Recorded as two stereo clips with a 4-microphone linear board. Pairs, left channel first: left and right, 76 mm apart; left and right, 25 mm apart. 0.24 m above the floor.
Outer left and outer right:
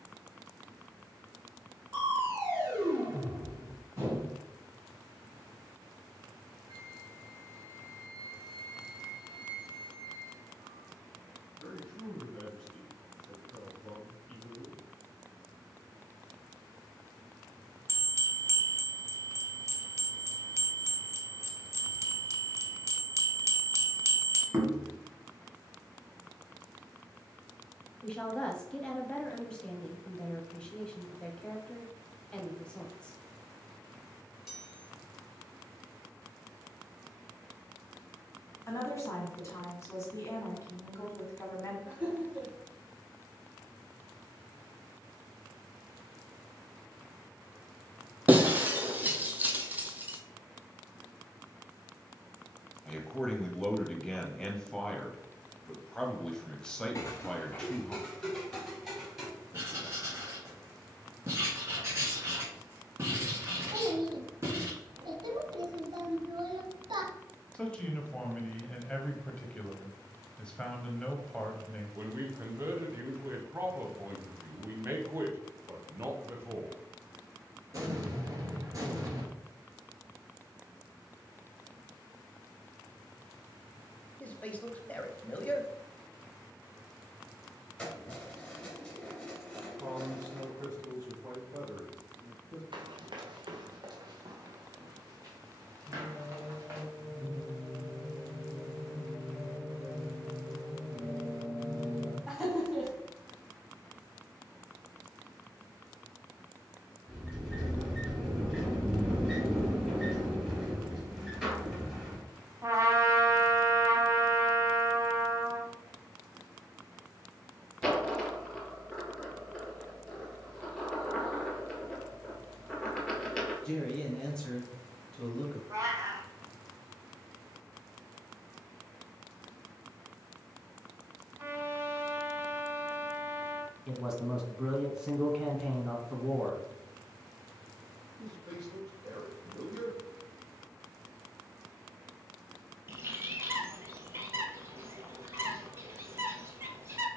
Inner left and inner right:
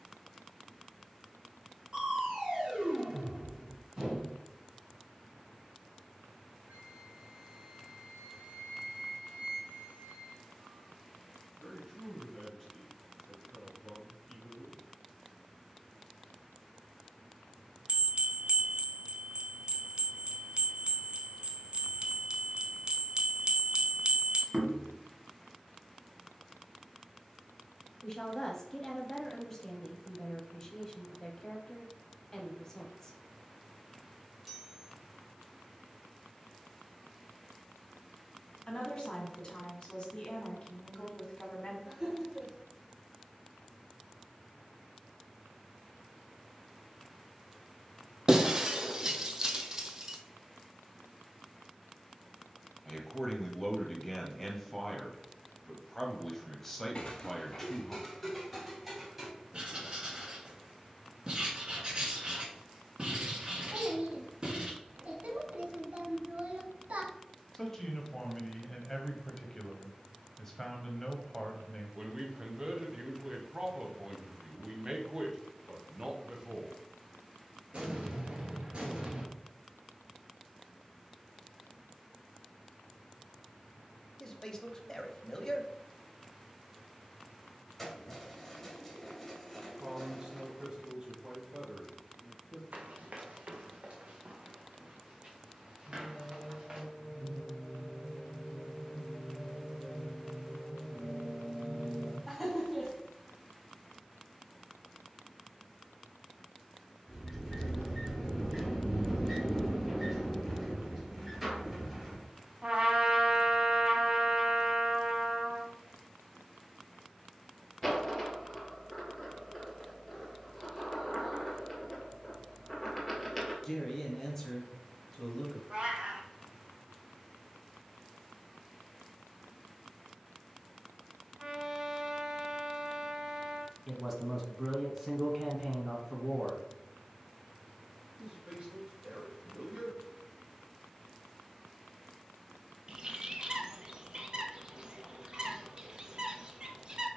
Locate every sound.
1.9 s crushing: 30° right (ahead or behind), 3 m
6.7 s a flute: 85° right, 1.6 m
11.6 s a man speaking: 10° left (ahead or behind), 2.5 m
17.9 s a bell: 40° right (ahead or behind), 0.7 m
24.5 s knocking: 35° right (ahead or behind), 1.6 m
28.0 s a woman speaking: 10° left (ahead or behind), 1.3 m
34.5 s a chime: 5° right (ahead or behind), 3.5 m
38.7 s a woman speaking: 35° left (ahead or behind), 2.5 m
41.9 s laughter: 15° right (ahead or behind), 3.5 m
48.3 s breaking glass: 20° right (ahead or behind), 1.0 m
52.9 s a man speaking: 10° left (ahead or behind), 1.2 m
57.0 s footsteps: 40° left (ahead or behind), 1.2 m; by 59.3 s 5° right (ahead or behind), 4 m
59.5 s writing: 35° right (ahead or behind), 3 m
63.7 s a child speaking: 65° right (ahead or behind), 1.4 m
67.5 s a man speaking: 15° left (ahead or behind), 1.0 m
71.9 s a man speaking: 30° right (ahead or behind), 1.2 m
77.7 s an explosion: 45° right (ahead or behind), 2 m
84.2 s a man speaking: 20° left (ahead or behind), 0.9 m
87.8 s keys jangling: 10° left (ahead or behind), 2.5 m
89.7 s a man speaking: 30° right (ahead or behind), 1.2 m
92.7 s running footsteps: 80° right, 1.0 m; by 96.9 s 35° right (ahead or behind), 2.5 m
95.9 s singing: 10° right (ahead or behind), 3 m
102.3 s laughter: 5° right (ahead or behind), 2 m
107.1 s a sliding door: 5° right (ahead or behind), 3.5 m
112.6 s a trumpet: 35° right (ahead or behind), 1.1 m
117.8 s a dropped coin: 5° left (ahead or behind), 1.9 m
123.6 s a man speaking: 10° left (ahead or behind), 1.6 m
125.7 s a cat meowing: 40° right (ahead or behind), 1.3 m
131.4 s a trumpet: 30° right (ahead or behind), 0.8 m
133.9 s a man speaking: 10° right (ahead or behind), 1.9 m
138.2 s a man speaking: 40° right (ahead or behind), 2.5 m
142.9 s a bird: 30° right (ahead or behind), 0.9 m